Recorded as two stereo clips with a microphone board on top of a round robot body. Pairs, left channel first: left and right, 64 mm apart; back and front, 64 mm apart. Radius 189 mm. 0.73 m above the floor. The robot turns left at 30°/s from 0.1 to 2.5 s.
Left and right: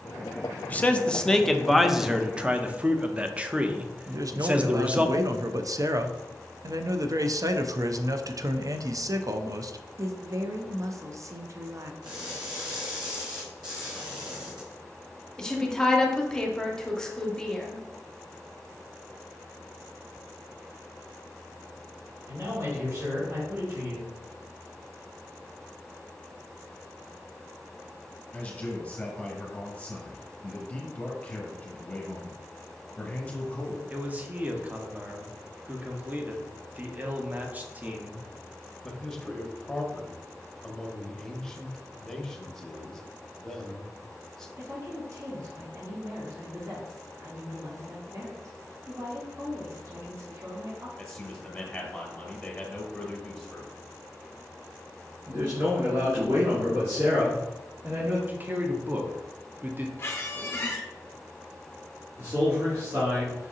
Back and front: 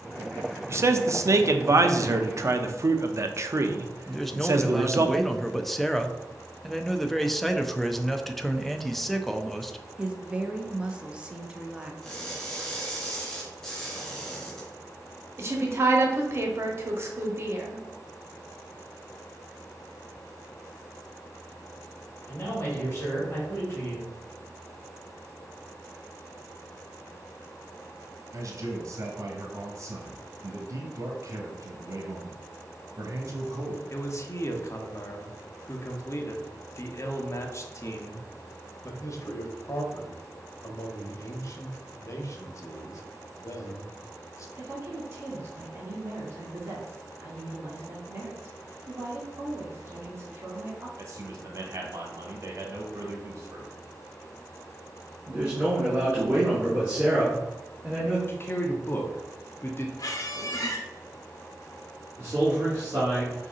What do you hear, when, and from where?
0.7 s a man speaking: 30° left, 0.7 m; by 5.1 s 25° right, 0.7 m
4.1 s a man speaking: 95° right, 0.6 m
10.0 s a woman speaking: 70° right, 0.6 m
12.0 s crushing: 100° right, 1.1 m
15.4 s a woman speaking: 15° left, 1.2 m
22.3 s a man speaking: 115° right, 1.9 m
28.3 s a man speaking: 25° left, 1.4 m
33.9 s a man speaking: 150° right, 1.0 m
38.8 s a man speaking: 170° left, 1.1 m
44.6 s a woman speaking: 50° right, 1.3 m
51.0 s a man speaking: 15° left, 1.4 m
55.3 s a man speaking: 65° right, 1.5 m
58.3 s a man speaking: 140° right, 0.8 m
60.0 s a squeak: 145° left, 0.6 m
62.2 s a man speaking: 50° right, 2 m